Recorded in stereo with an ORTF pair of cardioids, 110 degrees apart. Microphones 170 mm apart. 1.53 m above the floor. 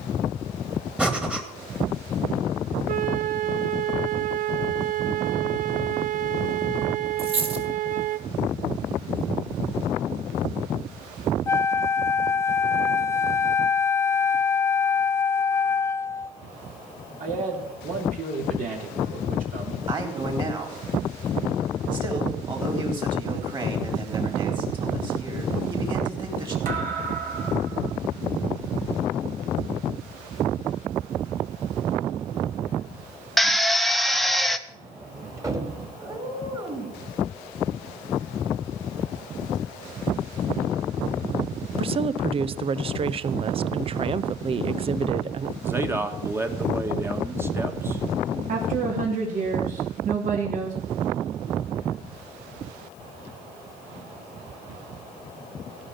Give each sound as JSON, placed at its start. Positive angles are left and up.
{"t": 1.0, "sound": "breathing", "azimuth_deg": -5, "distance_m": 2.0}
{"t": 2.9, "sound": "a flute", "azimuth_deg": -55, "distance_m": 0.7}
{"t": 7.2, "sound": "a dropped coin", "azimuth_deg": -35, "distance_m": 4.0}
{"t": 11.5, "sound": "a flute", "azimuth_deg": 15, "distance_m": 0.6}
{"t": 17.2, "sound": "a man speaking", "azimuth_deg": -55, "distance_m": 3.5}
{"t": 19.9, "sound": "a man speaking", "azimuth_deg": -30, "distance_m": 4.0}
{"t": 26.6, "sound": "a thud", "azimuth_deg": -55, "distance_m": 3.0}
{"t": 33.4, "sound": "a drill", "azimuth_deg": 0, "distance_m": 0.9}
{"t": 34.7, "sound": "a sliding door", "azimuth_deg": -20, "distance_m": 2.5}
{"t": 36.0, "sound": "a cat meowing", "azimuth_deg": -30, "distance_m": 4.5}
{"t": 41.8, "sound": "a woman speaking", "azimuth_deg": -35, "distance_m": 0.6}
{"t": 45.6, "sound": "a man speaking", "azimuth_deg": -15, "distance_m": 1.8}
{"t": 48.5, "sound": "a woman speaking", "azimuth_deg": -50, "distance_m": 3.0}